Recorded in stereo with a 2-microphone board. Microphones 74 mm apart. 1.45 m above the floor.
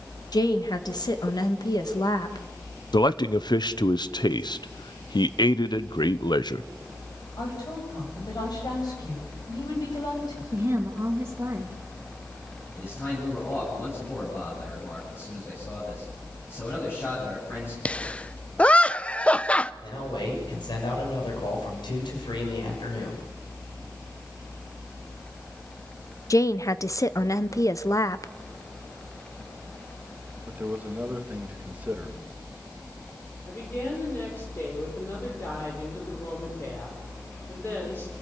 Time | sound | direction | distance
0.3 | a woman speaking | 60° left (ahead or behind) | 1.9 m
2.9 | a man speaking | 70° left (ahead or behind) | 0.8 m
7.4 | a woman speaking | 65° left (ahead or behind) | 9.5 m
10.5 | a woman speaking | 25° right (ahead or behind) | 2.5 m
12.7 | a man speaking | 35° left (ahead or behind) | 8.5 m
17.9 | laughter | 15° left (ahead or behind) | 0.6 m
19.8 | a man speaking | 85° left | 6.5 m
26.3 | a woman speaking | 45° left (ahead or behind) | 0.8 m
30.5 | a man speaking | 25° right (ahead or behind) | 2 m
33.5 | a woman speaking | 30° left (ahead or behind) | 5 m